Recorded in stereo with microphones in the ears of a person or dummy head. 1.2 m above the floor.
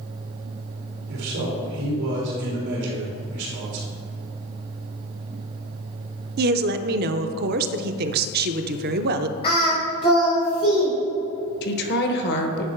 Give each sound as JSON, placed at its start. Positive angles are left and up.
{"t": 1.1, "sound": "a man speaking", "side_deg": -70, "distance_m": 3.0}
{"t": 6.4, "sound": "a woman speaking", "side_deg": -55, "distance_m": 0.6}
{"t": 9.4, "sound": "singing", "side_deg": 35, "distance_m": 3.0}
{"t": 11.6, "sound": "a woman speaking", "side_deg": 60, "distance_m": 1.2}